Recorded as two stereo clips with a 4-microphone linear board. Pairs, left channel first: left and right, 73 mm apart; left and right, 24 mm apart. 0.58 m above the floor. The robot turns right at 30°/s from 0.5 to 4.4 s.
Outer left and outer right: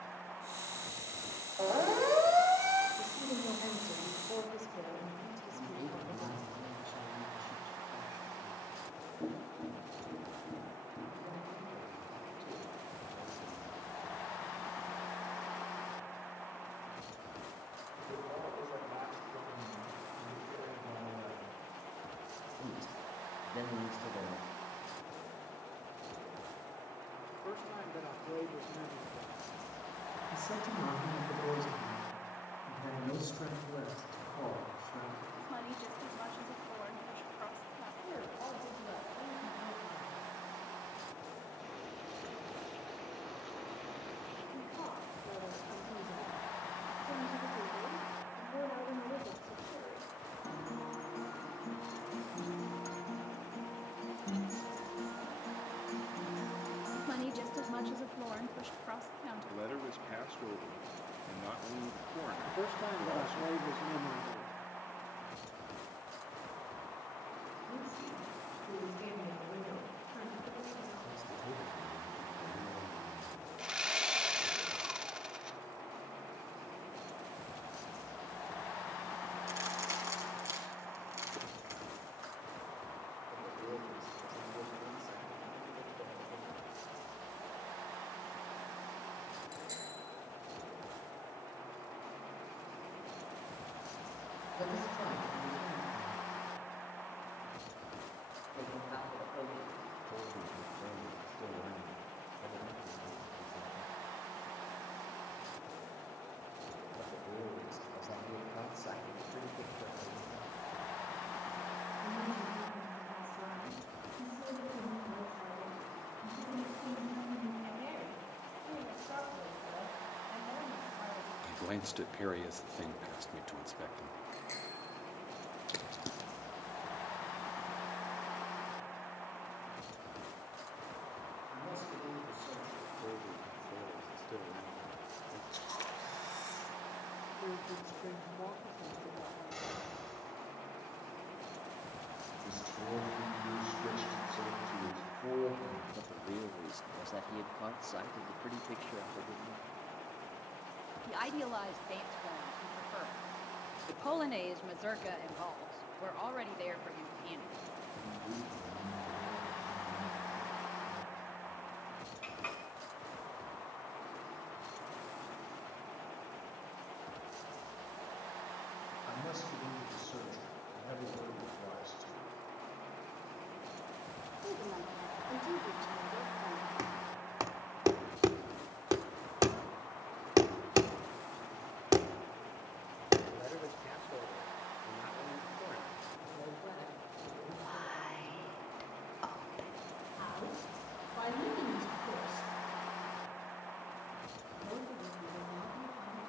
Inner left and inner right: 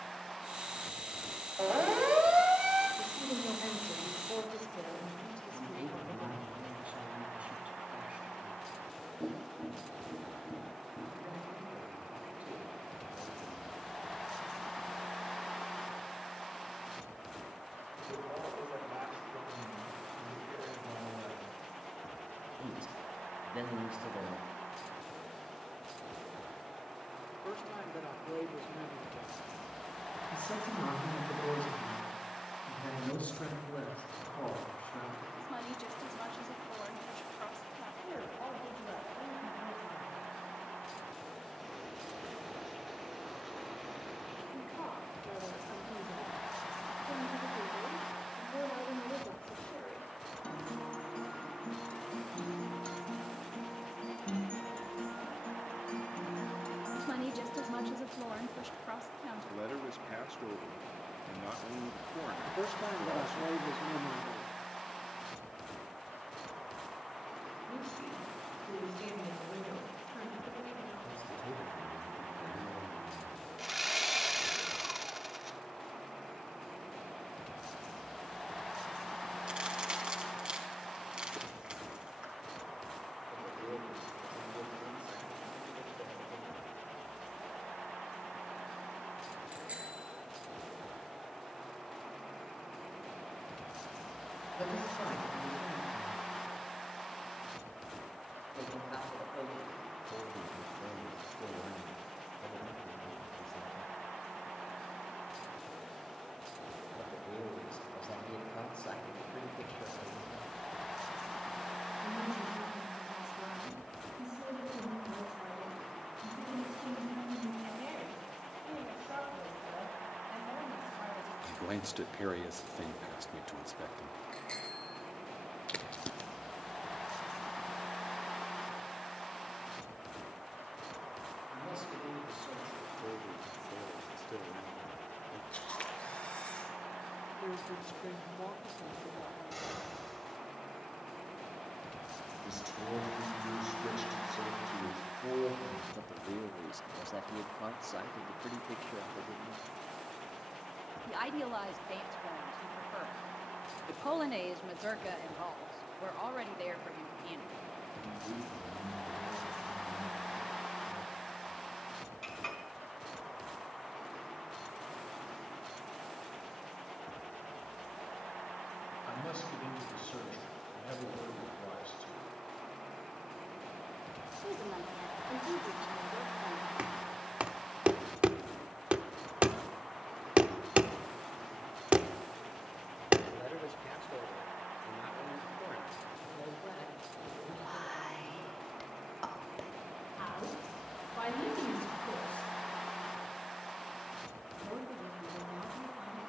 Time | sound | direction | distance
1.6 | a siren | 65° right (ahead or behind) | 3 m
3.0 | a woman speaking | 85° left | 2.5 m
5.5 | a man speaking | 65° right (ahead or behind) | 4.5 m
9.2 | tapping | 5° right (ahead or behind) | 3 m
11.1 | a man speaking | 85° right | 8.5 m
18.0 | a man speaking | 70° right (ahead or behind) | 5 m
22.6 | a man speaking | 65° right (ahead or behind) | 5 m
27.3 | a man speaking | 35° left (ahead or behind) | 1.1 m
30.3 | a man speaking | 75° left (ahead or behind) | 5 m
35.4 | a woman speaking | 25° left (ahead or behind) | 1.4 m
38.0 | a woman speaking | 55° left (ahead or behind) | 3 m
41.6 | boiling | 5° right (ahead or behind) | 9 m
44.5 | a woman speaking | 60° left (ahead or behind) | 1.6 m
50.4 | a guitar | 45° left (ahead or behind) | 5 m
56.9 | a woman speaking | centre (ahead or behind) | 0.6 m
59.5 | a man speaking | 15° right (ahead or behind) | 0.7 m
62.4 | a man speaking | 25° left (ahead or behind) | 1.2 m
67.7 | a woman speaking | 30° left (ahead or behind) | 7 m
71.0 | a man speaking | 75° left (ahead or behind) | 7.5 m
73.6 | sawing | 10° right (ahead or behind) | 0.6 m
79.5 | a crack | 45° right (ahead or behind) | 4.5 m
83.3 | a man speaking | 65° right (ahead or behind) | 8 m
89.5 | a bicycle bell | 65° right (ahead or behind) | 4.5 m
94.6 | a man speaking | 60° left (ahead or behind) | 8 m
98.5 | a man speaking | 25° left (ahead or behind) | 7 m
100.1 | a man speaking | 30° left (ahead or behind) | 3 m
107.0 | a man speaking | 45° left (ahead or behind) | 4 m
112.0 | a woman speaking | 30° right (ahead or behind) | 6.5 m
117.6 | a woman speaking | 35° right (ahead or behind) | 3 m
121.4 | a man speaking | 5° right (ahead or behind) | 0.8 m
124.3 | a bicycle bell | 40° left (ahead or behind) | 6.5 m
125.7 | a crack | 60° left (ahead or behind) | 0.9 m
131.5 | a man speaking | 35° right (ahead or behind) | 9.5 m
133.0 | a man speaking | 15° left (ahead or behind) | 1.5 m
135.5 | a camera shutter | 65° left (ahead or behind) | 5.5 m
137.4 | a woman speaking | 40° left (ahead or behind) | 1.2 m
139.5 | an explosion | 5° left (ahead or behind) | 2 m
142.4 | a man speaking | 15° right (ahead or behind) | 7.5 m
145.9 | a man speaking | 5° left (ahead or behind) | 0.6 m
151.1 | a woman speaking | 5° left (ahead or behind) | 0.7 m
157.9 | a man speaking | 75° right (ahead or behind) | 5 m
162.2 | a clink | 20° left (ahead or behind) | 3.5 m
169.1 | a man speaking | 65° left (ahead or behind) | 3 m
174.4 | a woman speaking | 55° right (ahead or behind) | 1.7 m
176.8 | knocking | 55° right (ahead or behind) | 0.8 m
183.3 | a man speaking | 25° left (ahead or behind) | 1.6 m
186.2 | a man speaking | 55° left (ahead or behind) | 5.5 m
187.6 | whispering | 15° left (ahead or behind) | 0.9 m
190.2 | a woman speaking | 80° left | 6 m
194.6 | a woman speaking | 60° right (ahead or behind) | 4.5 m